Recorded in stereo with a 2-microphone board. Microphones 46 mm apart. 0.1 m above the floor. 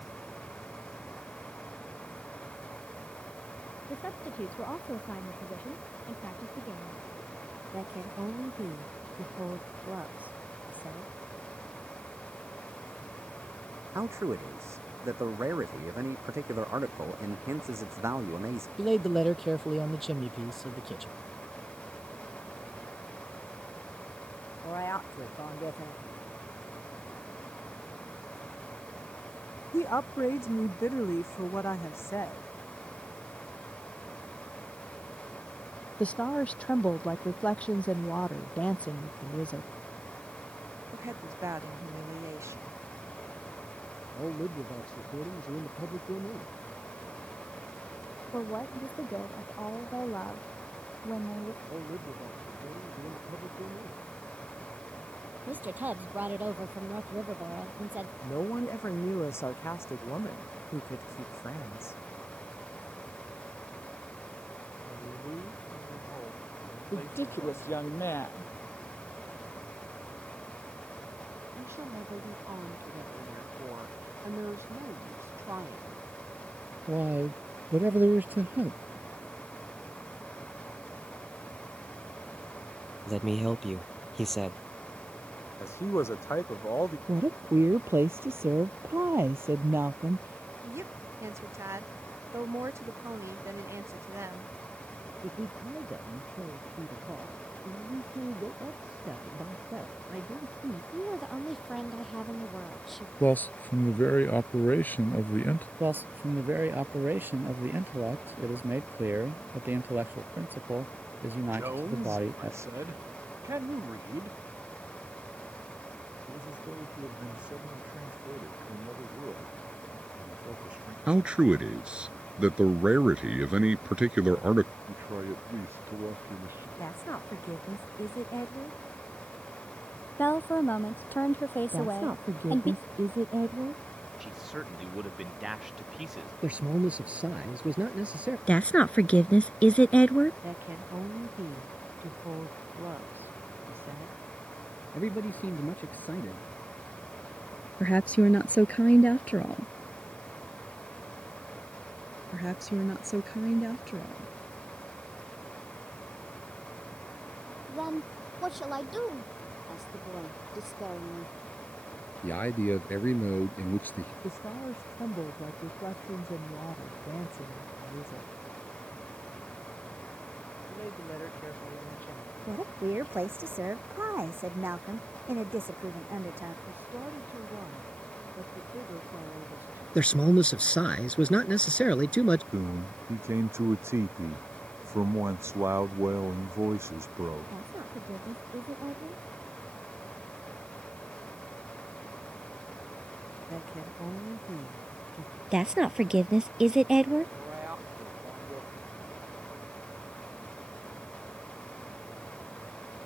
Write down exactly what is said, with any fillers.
The substitutes were also assigned their positions, and practice began. That can only be with old gloves, so? How true it is that the rarity of any particular article enhances its value amazingly. He laid the letter carefully on the chimney-piece of the kitchen. Or I ought to, so I'm guessing. He upbraids me bitterly for what I have said. The stars trembled like reflections in water, dancing with the music. Perpetua's bowed in humiliation. All LibriVox recordings are in the public domain. For what is the good of all their love when they... All LibriVox recordings are in the public domain. Mister Tubbs brought it over from North Riverboro and said, no one ever knew a sarcastic woman who could keep friends. Ridiculous young man. We shall never be on together, therefore, and there is no use trying. Why, whatever there is to help. Let me help you, he said. As he was a type of all the... What a queer place to serve pie, said Malcolm. Yep, answered Tad, though more to the pony than an answer to them. If we tie them twelve feet apart, we can go up step by step. I don't think... You are the only friend I have in the world. She... Thus, from the very operation of the int... Thus, from the very operation of the intellect, it is made clear that the intellectual principle is united Jones, to the body. I said, can you read? This is those who have been suddenly transported to another world. How true it is that the rarity of any particular article... You try at least to wash your mischief. That's not forgiveness, is it, Edward? Belle, for a moment, turned her face That's away. That's not forgiveness, is it, Edward? She certainly would have been dashed to pieces. Their smallness of size was not necessary. That's not forgiveness, is it, Edward? That can only be to hold gloves, he said. Everybody seemed much excited. Perhaps you are not so kind after all. Perhaps you are not so kind after all. Then, what shall I do? Asked the boy, despairingly. The idea of every mode in which the... The stars trembled like reflections in water, dancing with the music. He laid the letter carefully on the chimney. What a queer place to serve pie, said Malcolm, in a disapproving undertone. He started to run, but the bigger fellow was... Their smallness of size was not necessarily too much. Soon he came to a teepee, from whence loud wailing voices broke. That's not forgiveness, is it, Edward? That can only be. That's not forgiveness, is it, Edward?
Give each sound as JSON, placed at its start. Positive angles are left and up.
{"t": 3.9, "sound": "a woman speaking", "side_deg": 35}
{"t": 7.7, "sound": "a woman speaking", "side_deg": -35}
{"t": 13.9, "sound": "a man speaking", "side_deg": -75}
{"t": 18.8, "sound": "a man speaking", "side_deg": 5}
{"t": 24.6, "sound": "a woman speaking", "side_deg": 75}
{"t": 29.7, "sound": "a woman speaking", "side_deg": 65}
{"t": 36.0, "sound": "a woman speaking", "side_deg": 25}
{"t": 40.9, "sound": "a woman speaking", "side_deg": -85}
{"t": 44.1, "sound": "a man speaking", "side_deg": 20}
{"t": 48.3, "sound": "a woman speaking", "side_deg": 35}
{"t": 51.6, "sound": "a man speaking", "side_deg": -75}
{"t": 55.5, "sound": "a woman speaking", "side_deg": -45}
{"t": 58.2, "sound": "a woman speaking", "side_deg": 65}
{"t": 64.9, "sound": "a man speaking", "side_deg": 45}
{"t": 66.9, "sound": "a woman speaking", "side_deg": 65}
{"t": 71.6, "sound": "a woman speaking", "side_deg": -70}
{"t": 76.9, "sound": "a man speaking", "side_deg": -45}
{"t": 83.1, "sound": "a man speaking", "side_deg": 5}
{"t": 85.6, "sound": "a man speaking", "side_deg": 75}
{"t": 87.1, "sound": "a woman speaking", "side_deg": -60}
{"t": 90.6, "sound": "a woman speaking", "side_deg": -80}
{"t": 95.2, "sound": "a man speaking", "side_deg": -25}
{"t": 100.9, "sound": "a woman speaking", "side_deg": 5}
{"t": 103.2, "sound": "a man speaking", "side_deg": 40}
{"t": 105.8, "sound": "a man speaking", "side_deg": -50}
{"t": 111.5, "sound": "a man speaking", "side_deg": -85}
{"t": 116.3, "sound": "a man speaking", "side_deg": -30}
{"t": 121.1, "sound": "a man speaking", "side_deg": -25}
{"t": 124.9, "sound": "a man speaking", "side_deg": -55}
{"t": 126.8, "sound": "a woman speaking", "side_deg": 75}
{"t": 130.2, "sound": "a woman speaking", "side_deg": 40}
{"t": 131.7, "sound": "a woman speaking", "side_deg": -55}
{"t": 134.2, "sound": "a man speaking", "side_deg": -10}
{"t": 136.4, "sound": "a man speaking", "side_deg": -30}
{"t": 138.5, "sound": "a woman speaking", "side_deg": 30}
{"t": 140.4, "sound": "a woman speaking", "side_deg": -50}
{"t": 144.9, "sound": "a man speaking", "side_deg": 40}
{"t": 147.8, "sound": "a woman speaking", "side_deg": 35}
{"t": 152.3, "sound": "a woman speaking", "side_deg": 0}
{"t": 157.7, "sound": "a woman speaking", "side_deg": -5}
{"t": 162.2, "sound": "a man speaking", "side_deg": 40}
{"t": 164.2, "sound": "a woman speaking", "side_deg": 70}
{"t": 170.7, "sound": "a man speaking", "side_deg": 40}
{"t": 172.5, "sound": "a woman speaking", "side_deg": -55}
{"t": 176.7, "sound": "a woman speaking", "side_deg": -45}
{"t": 179.9, "sound": "a man speaking", "side_deg": 25}
{"t": 182.5, "sound": "a man speaking", "side_deg": -70}
{"t": 187.5, "sound": "a woman speaking", "side_deg": -75}
{"t": 193.5, "sound": "a woman speaking", "side_deg": 15}
{"t": 195.5, "sound": "a woman speaking", "side_deg": -15}
{"t": 197.3, "sound": "a woman speaking", "side_deg": -40}